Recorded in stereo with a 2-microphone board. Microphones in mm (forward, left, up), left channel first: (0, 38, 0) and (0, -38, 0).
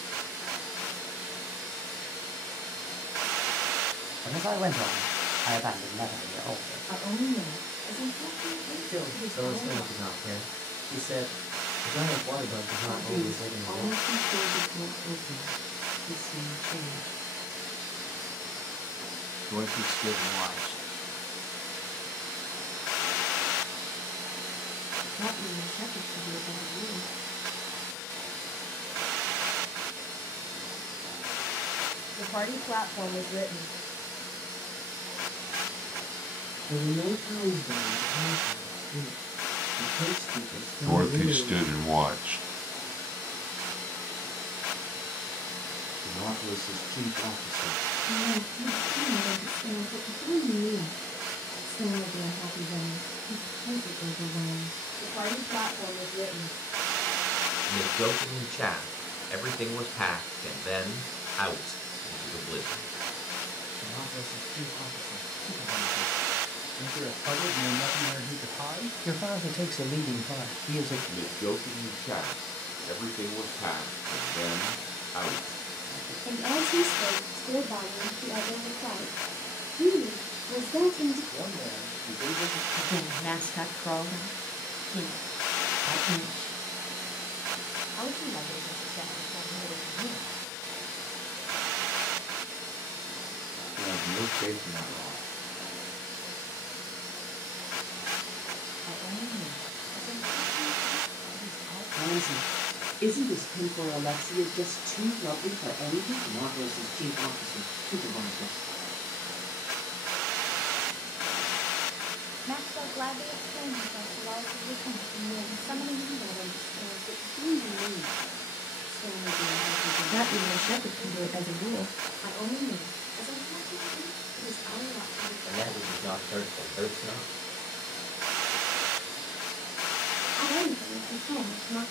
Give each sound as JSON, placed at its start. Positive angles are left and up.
{"t": 4.2, "sound": "a man speaking", "side_deg": -35, "distance_m": 1.4}
{"t": 6.9, "sound": "a woman speaking", "side_deg": -15, "distance_m": 4.5}
{"t": 8.9, "sound": "a man speaking", "side_deg": -25, "distance_m": 4.5}
{"t": 12.9, "sound": "a woman speaking", "side_deg": 15, "distance_m": 4.0}
{"t": 19.5, "sound": "a man speaking", "side_deg": -10, "distance_m": 1.4}
{"t": 25.2, "sound": "a woman speaking", "side_deg": 30, "distance_m": 2.0}
{"t": 32.2, "sound": "a woman speaking", "side_deg": 40, "distance_m": 1.5}
{"t": 36.7, "sound": "a woman speaking", "side_deg": -30, "distance_m": 4.0}
{"t": 40.9, "sound": "a man speaking", "side_deg": -20, "distance_m": 1.1}
{"t": 46.0, "sound": "a man speaking", "side_deg": 65, "distance_m": 2.5}
{"t": 48.1, "sound": "a woman speaking", "side_deg": 25, "distance_m": 4.0}
{"t": 55.0, "sound": "a woman speaking", "side_deg": 50, "distance_m": 3.5}
{"t": 57.7, "sound": "a man speaking", "side_deg": 5, "distance_m": 2.5}
{"t": 63.8, "sound": "a man speaking", "side_deg": 10, "distance_m": 5.5}
{"t": 66.8, "sound": "a man speaking", "side_deg": -30, "distance_m": 1.2}
{"t": 69.0, "sound": "a man speaking", "side_deg": 5, "distance_m": 1.0}
{"t": 71.1, "sound": "a man speaking", "side_deg": 40, "distance_m": 1.8}
{"t": 76.2, "sound": "a woman speaking", "side_deg": -5, "distance_m": 5.0}
{"t": 81.3, "sound": "a man speaking", "side_deg": 25, "distance_m": 4.0}
{"t": 82.8, "sound": "a woman speaking", "side_deg": 15, "distance_m": 1.5}
{"t": 88.0, "sound": "a woman speaking", "side_deg": 35, "distance_m": 1.7}
{"t": 93.8, "sound": "a man speaking", "side_deg": 15, "distance_m": 4.5}
{"t": 98.9, "sound": "a woman speaking", "side_deg": -45, "distance_m": 1.5}
{"t": 102.0, "sound": "a woman speaking", "side_deg": 20, "distance_m": 4.5}
{"t": 106.2, "sound": "a man speaking", "side_deg": -15, "distance_m": 5.0}
{"t": 112.5, "sound": "a woman speaking", "side_deg": -20, "distance_m": 1.2}
{"t": 115.1, "sound": "a woman speaking", "side_deg": -10, "distance_m": 5.0}
{"t": 120.1, "sound": "a woman speaking", "side_deg": 25, "distance_m": 3.5}
{"t": 122.2, "sound": "a woman speaking", "side_deg": 45, "distance_m": 4.0}
{"t": 125.5, "sound": "a man speaking", "side_deg": 10, "distance_m": 5.5}
{"t": 130.4, "sound": "a woman speaking", "side_deg": 20, "distance_m": 3.5}